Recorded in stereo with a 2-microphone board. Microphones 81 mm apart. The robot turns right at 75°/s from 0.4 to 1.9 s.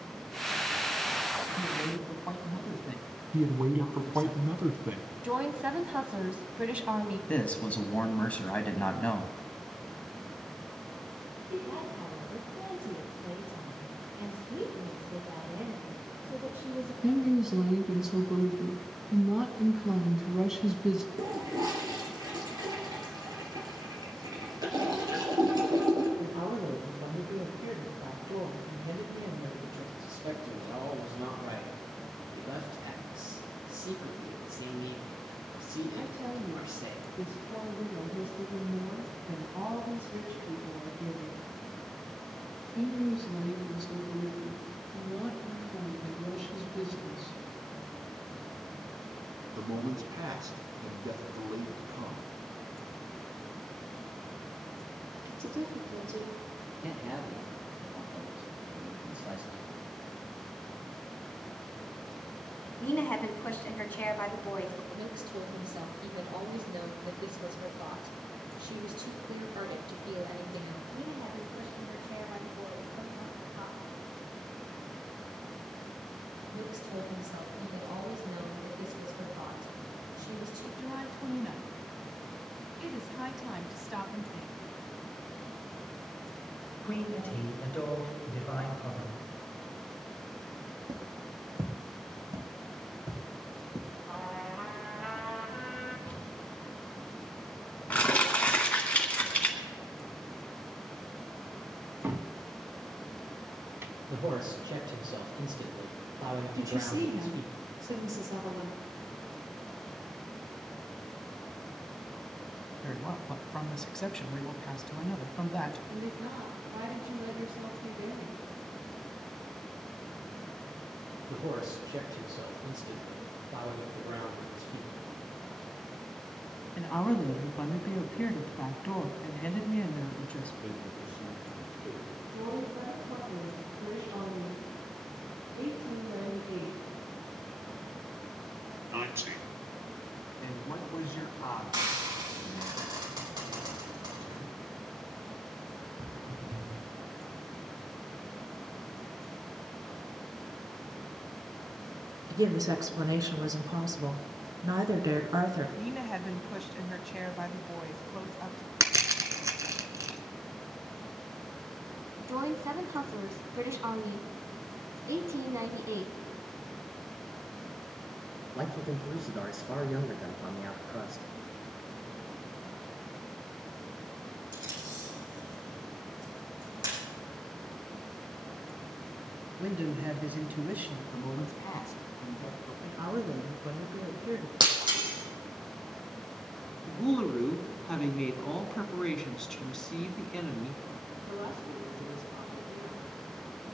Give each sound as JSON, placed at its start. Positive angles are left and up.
{"t": 1.6, "sound": "a man speaking", "side_deg": 0, "distance_m": 1.3}
{"t": 3.3, "sound": "a man speaking", "side_deg": -25, "distance_m": 1.3}
{"t": 5.2, "sound": "a woman speaking", "side_deg": -15, "distance_m": 1.2}
{"t": 7.3, "sound": "a man speaking", "side_deg": 20, "distance_m": 1.1}
{"t": 11.5, "sound": "a woman speaking", "side_deg": -30, "distance_m": 4.5}
{"t": 17.0, "sound": "a woman speaking", "side_deg": -5, "distance_m": 1.4}
{"t": 21.2, "sound": "a toilet flushing", "side_deg": -55, "distance_m": 3.5}
{"t": 26.2, "sound": "a woman speaking", "side_deg": -60, "distance_m": 5.5}
{"t": 30.0, "sound": "a man speaking", "side_deg": -75, "distance_m": 5.5}
{"t": 36.0, "sound": "a woman speaking", "side_deg": -25, "distance_m": 1.9}
{"t": 42.8, "sound": "a woman speaking", "side_deg": -5, "distance_m": 4.0}
{"t": 49.5, "sound": "a man speaking", "side_deg": -55, "distance_m": 2.5}
{"t": 55.2, "sound": "a woman speaking", "side_deg": -35, "distance_m": 4.0}
{"t": 56.8, "sound": "a man speaking", "side_deg": -15, "distance_m": 3.0}
{"t": 62.8, "sound": "a woman speaking", "side_deg": 20, "distance_m": 2.0}
{"t": 64.9, "sound": "a woman speaking", "side_deg": -70, "distance_m": 3.5}
{"t": 70.9, "sound": "a woman speaking", "side_deg": -75, "distance_m": 6.0}
{"t": 76.5, "sound": "a woman speaking", "side_deg": -65, "distance_m": 9.0}
{"t": 80.8, "sound": "a woman speaking", "side_deg": -5, "distance_m": 1.7}
{"t": 86.8, "sound": "a man speaking", "side_deg": 20, "distance_m": 3.0}
{"t": 90.9, "sound": "footsteps", "side_deg": -60, "distance_m": 3.0}
{"t": 94.1, "sound": "a trumpet", "side_deg": -10, "distance_m": 6.5}
{"t": 96.1, "sound": "crumpling", "side_deg": 20, "distance_m": 2.0}
{"t": 102.0, "sound": "a cupboard door", "side_deg": -30, "distance_m": 0.9}
{"t": 104.1, "sound": "a man speaking", "side_deg": -65, "distance_m": 4.0}
{"t": 106.5, "sound": "a woman speaking", "side_deg": -50, "distance_m": 4.5}
{"t": 112.8, "sound": "a man speaking", "side_deg": 5, "distance_m": 1.2}
{"t": 115.9, "sound": "a woman speaking", "side_deg": -55, "distance_m": 4.5}
{"t": 121.3, "sound": "a man speaking", "side_deg": -65, "distance_m": 5.5}
{"t": 126.8, "sound": "a woman speaking", "side_deg": 15, "distance_m": 1.3}
{"t": 130.6, "sound": "a man speaking", "side_deg": -15, "distance_m": 5.0}
{"t": 132.3, "sound": "a woman speaking", "side_deg": -75, "distance_m": 6.0}
{"t": 138.9, "sound": "a man speaking", "side_deg": -35, "distance_m": 1.8}
{"t": 140.4, "sound": "a man speaking", "side_deg": 30, "distance_m": 1.3}
{"t": 141.7, "sound": "frying", "side_deg": -65, "distance_m": 7.0}
{"t": 146.0, "sound": "footsteps", "side_deg": -65, "distance_m": 1.8}
{"t": 152.3, "sound": "a woman speaking", "side_deg": -50, "distance_m": 2.0}
{"t": 155.8, "sound": "a woman speaking", "side_deg": 0, "distance_m": 1.0}
{"t": 158.8, "sound": "crushing", "side_deg": -45, "distance_m": 1.1}
{"t": 162.3, "sound": "a woman speaking", "side_deg": -40, "distance_m": 1.6}
{"t": 168.6, "sound": "a man speaking", "side_deg": -5, "distance_m": 2.5}
{"t": 174.5, "sound": "tape being pulled", "side_deg": -65, "distance_m": 7.5}
{"t": 179.6, "sound": "a man speaking", "side_deg": -25, "distance_m": 1.4}
{"t": 181.1, "sound": "a man speaking", "side_deg": 45, "distance_m": 1.7}
{"t": 182.8, "sound": "a woman speaking", "side_deg": -40, "distance_m": 2.5}
{"t": 184.6, "sound": "breaking glass", "side_deg": -80, "distance_m": 6.0}
{"t": 186.9, "sound": "a woman speaking", "side_deg": 5, "distance_m": 1.6}
{"t": 191.3, "sound": "a woman speaking", "side_deg": -65, "distance_m": 7.0}